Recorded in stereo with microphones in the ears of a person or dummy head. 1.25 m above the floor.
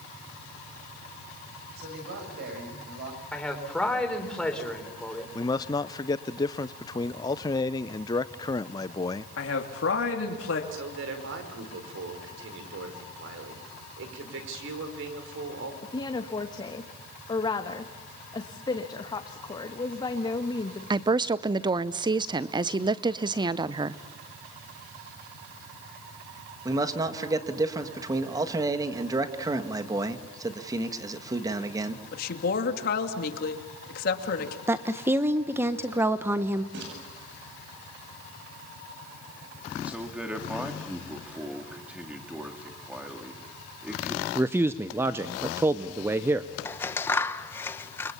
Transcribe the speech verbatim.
I have pride and pleasure in quoting. We must not forget the difference between alternating and direct current, my boy. I have pride and pleasure. So that if I prove a fool, continued Dorothy quietly, it convicts you of being a fool also. The pianoforte, or rather, a spinach or harpsichord, was by no means... I burst open the door and seized him as he lifted his hand on her. We must not forget the difference between alternating and direct current, my boy, said the Phoenix as it flew down again. But she bore her trials meekly, except for an... But a feeling began to grow upon him. So that if I prove a fool, continued Dorothy quietly, it could... Refused me lodging, but told me the way here.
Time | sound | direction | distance
1.8 | a man speaking | 65° right (ahead or behind) | 6.5 m
3.3 | a man speaking | 5° left (ahead or behind) | 3.5 m
5.3 | a man speaking | 20° left (ahead or behind) | 0.5 m
9.4 | a man speaking | 80° left | 2.5 m
10.7 | a man speaking | 75° right (ahead or behind) | 4.5 m
15.8 | a woman speaking | 20° left (ahead or behind) | 1.2 m
20.9 | a woman speaking | 20° right (ahead or behind) | 0.6 m
26.6 | a man speaking | 20° right (ahead or behind) | 1.6 m
32.1 | a woman speaking | 60° left (ahead or behind) | 2.5 m
34.7 | a woman speaking | 15° right (ahead or behind) | 1.0 m
36.7 | a splash | 70° right (ahead or behind) | 8 m
39.9 | a man speaking | 10° right (ahead or behind) | 2.5 m
44.4 | a man speaking | 15° right (ahead or behind) | 0.6 m
46.6 | scissors | 15° left (ahead or behind) | 0.9 m